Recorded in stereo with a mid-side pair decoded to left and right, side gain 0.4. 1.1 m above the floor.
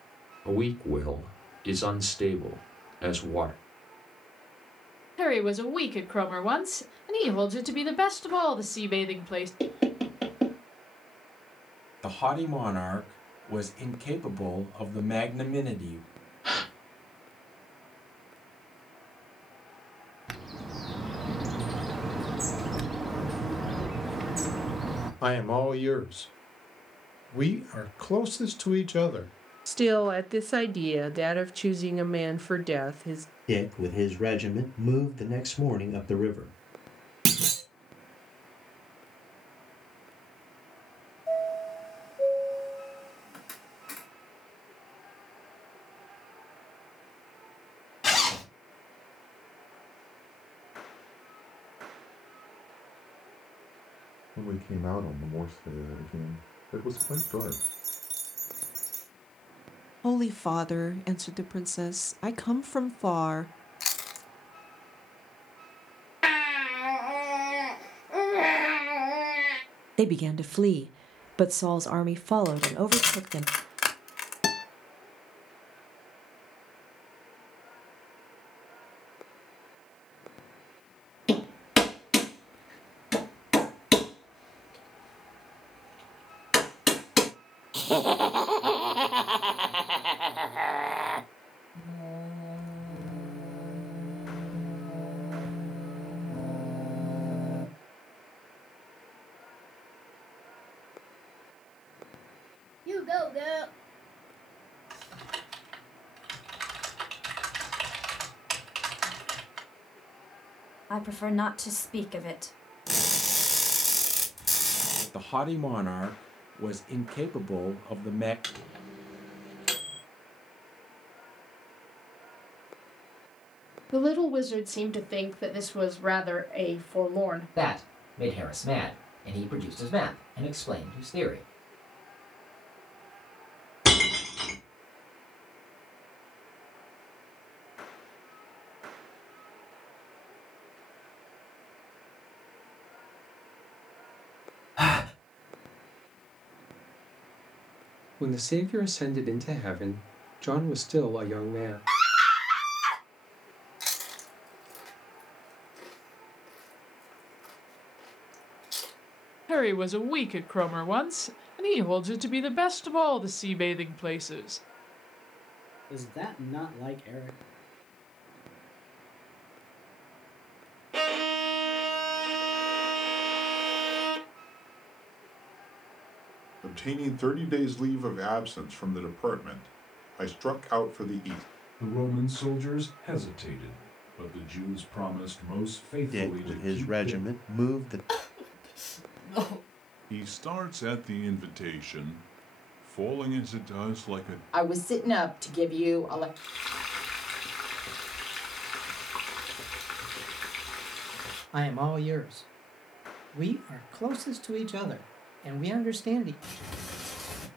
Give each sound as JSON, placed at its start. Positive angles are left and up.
{"t": 0.5, "sound": "a man speaking", "azimuth_deg": -5, "distance_m": 2.5}
{"t": 5.2, "sound": "a woman speaking", "azimuth_deg": 30, "distance_m": 1.3}
{"t": 9.6, "sound": "knocking", "azimuth_deg": -5, "distance_m": 1.8}
{"t": 12.0, "sound": "a man speaking", "azimuth_deg": 30, "distance_m": 3.0}
{"t": 16.4, "sound": "a gasp", "azimuth_deg": 0, "distance_m": 1.9}
{"t": 20.3, "sound": "a bird", "azimuth_deg": -15, "distance_m": 0.9}
{"t": 25.2, "sound": "a man speaking", "azimuth_deg": 50, "distance_m": 1.0}
{"t": 29.7, "sound": "a woman speaking", "azimuth_deg": -25, "distance_m": 0.7}
{"t": 33.5, "sound": "a man speaking", "azimuth_deg": 45, "distance_m": 2.5}
{"t": 37.2, "sound": "a clunk", "azimuth_deg": -65, "distance_m": 0.9}
{"t": 41.3, "sound": "a chime", "azimuth_deg": 35, "distance_m": 3.0}
{"t": 48.0, "sound": "a zipper", "azimuth_deg": 45, "distance_m": 1.7}
{"t": 54.4, "sound": "a man speaking", "azimuth_deg": 55, "distance_m": 0.8}
{"t": 57.0, "sound": "keys jangling", "azimuth_deg": -45, "distance_m": 1.7}
{"t": 60.0, "sound": "a woman speaking", "azimuth_deg": 25, "distance_m": 0.5}
{"t": 63.8, "sound": "chewing", "azimuth_deg": 55, "distance_m": 0.7}
{"t": 66.2, "sound": "a baby crying", "azimuth_deg": 20, "distance_m": 2.0}
{"t": 70.0, "sound": "a woman speaking", "azimuth_deg": -70, "distance_m": 0.5}
{"t": 72.5, "sound": "crushing", "azimuth_deg": 60, "distance_m": 0.8}
{"t": 74.4, "sound": "a guitar", "azimuth_deg": 60, "distance_m": 0.7}
{"t": 81.3, "sound": "hammering", "azimuth_deg": 30, "distance_m": 4.0}
{"t": 87.7, "sound": "laughter", "azimuth_deg": -5, "distance_m": 0.8}
{"t": 91.8, "sound": "singing", "azimuth_deg": 50, "distance_m": 1.5}
{"t": 102.9, "sound": "a child speaking", "azimuth_deg": -45, "distance_m": 1.0}
{"t": 104.9, "sound": "typing on a keyboard", "azimuth_deg": -40, "distance_m": 1.4}
{"t": 110.9, "sound": "a woman speaking", "azimuth_deg": 40, "distance_m": 1.4}
{"t": 112.9, "sound": "crushing", "azimuth_deg": 0, "distance_m": 3.0}
{"t": 115.1, "sound": "a man speaking", "azimuth_deg": 10, "distance_m": 0.7}
{"t": 118.4, "sound": "a microwave", "azimuth_deg": -5, "distance_m": 2.5}
{"t": 123.9, "sound": "a woman speaking", "azimuth_deg": 0, "distance_m": 1.7}
{"t": 127.6, "sound": "a man speaking", "azimuth_deg": 10, "distance_m": 4.0}
{"t": 133.8, "sound": "breaking glass", "azimuth_deg": 15, "distance_m": 3.5}
{"t": 144.8, "sound": "a gasp", "azimuth_deg": 35, "distance_m": 3.0}
{"t": 148.2, "sound": "a man speaking", "azimuth_deg": -15, "distance_m": 1.5}
{"t": 151.9, "sound": "a scream", "azimuth_deg": -5, "distance_m": 1.0}
{"t": 153.8, "sound": "chewing", "azimuth_deg": 20, "distance_m": 2.0}
{"t": 159.5, "sound": "a woman speaking", "azimuth_deg": 20, "distance_m": 0.6}
{"t": 165.9, "sound": "a man speaking", "azimuth_deg": 50, "distance_m": 2.0}
{"t": 170.9, "sound": "a violin", "azimuth_deg": -35, "distance_m": 0.9}
{"t": 176.6, "sound": "a man speaking", "azimuth_deg": -10, "distance_m": 1.6}
{"t": 181.8, "sound": "a man speaking", "azimuth_deg": 20, "distance_m": 3.5}
{"t": 186.1, "sound": "a man speaking", "azimuth_deg": 20, "distance_m": 0.7}
{"t": 188.1, "sound": "crying", "azimuth_deg": 55, "distance_m": 1.3}
{"t": 190.1, "sound": "a man speaking", "azimuth_deg": -70, "distance_m": 0.7}
{"t": 194.5, "sound": "a woman speaking", "azimuth_deg": 25, "distance_m": 2.5}
{"t": 196.4, "sound": "frying", "azimuth_deg": 50, "distance_m": 1.9}
{"t": 201.5, "sound": "a man speaking", "azimuth_deg": -50, "distance_m": 1.2}
{"t": 206.4, "sound": "crumpling", "azimuth_deg": 25, "distance_m": 4.0}